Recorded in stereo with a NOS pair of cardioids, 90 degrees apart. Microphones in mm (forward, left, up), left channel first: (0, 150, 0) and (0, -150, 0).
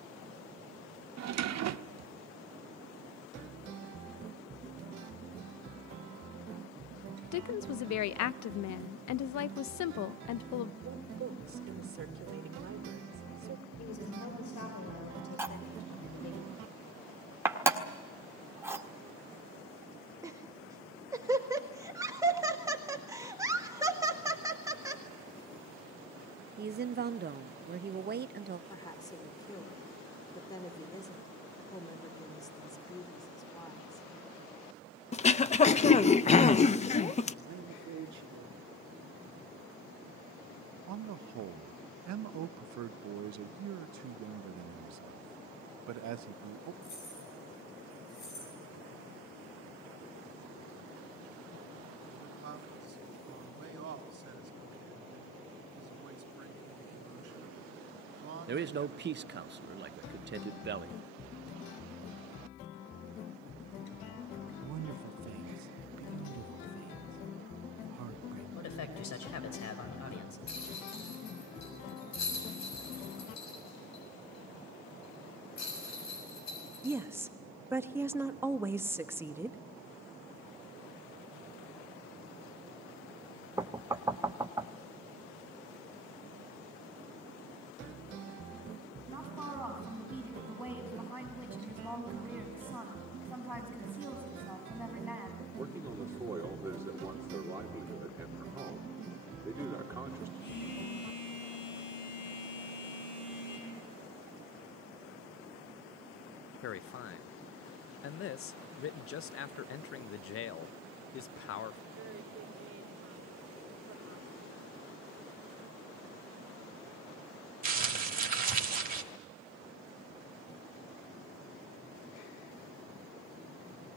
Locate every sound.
1.2 s a drawer: 60° right, 0.8 m
7.3 s a woman speaking: 70° left, 0.6 m
10.8 s a woman speaking: 45° right, 2.5 m
13.8 s a woman speaking: 65° left, 4.5 m
15.4 s cutlery clinking: 10° right, 1.6 m
20.2 s laughter: 10° right, 1.6 m
26.6 s a woman speaking: 35° right, 0.6 m
28.7 s a woman speaking: 15° left, 2.5 m
35.1 s throat clearing: 25° left, 0.6 m
37.4 s a man speaking: 70° right, 2.5 m
40.9 s a man speaking: 65° right, 0.7 m
46.8 s keys jangling: 70° left, 6 m
52.1 s a man speaking: 55° right, 3 m
58.5 s a man speaking: 40° right, 0.7 m
64.6 s a man speaking: 70° right, 0.5 m
68.6 s a man speaking: 60° left, 4.5 m
70.5 s a rattle: 60° left, 7 m
76.8 s a woman speaking: 10° right, 1.0 m
83.6 s knocking: 10° right, 0.6 m
89.1 s a woman speaking: 15° left, 6.5 m
95.6 s a man speaking: 10° right, 3 m
100.4 s a phone buzzing: 35° left, 9.5 m
106.6 s a man speaking: 50° left, 0.5 m
112.0 s a woman speaking: 45° right, 2.5 m
117.6 s crumpling: 30° right, 2 m